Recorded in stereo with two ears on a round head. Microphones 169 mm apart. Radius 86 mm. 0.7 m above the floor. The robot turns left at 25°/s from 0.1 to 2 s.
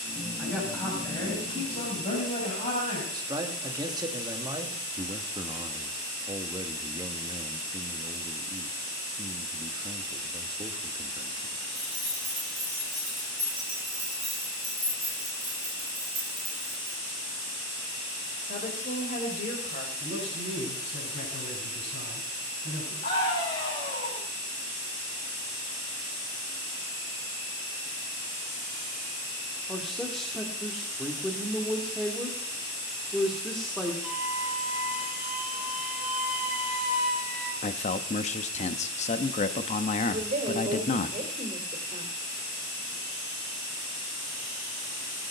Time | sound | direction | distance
0.4 | a woman speaking | straight behind | 5 m
3.1 | a man speaking | 25° right (ahead or behind) | 1.5 m
4.9 | a man speaking | 25° right (ahead or behind) | 0.9 m
11.8 | keys jangling | centre (ahead or behind) | 10 m
18.5 | a woman speaking | 45° left (ahead or behind) | 2.5 m
20.0 | a man speaking | 70° left (ahead or behind) | 5.5 m
23.0 | a scream | 35° left (ahead or behind) | 4.5 m
29.7 | a man speaking | centre (ahead or behind) | 1.6 m
34.0 | a flute | 5° right (ahead or behind) | 9 m
37.6 | a man speaking | 40° left (ahead or behind) | 0.8 m
40.1 | a woman speaking | 35° right (ahead or behind) | 3 m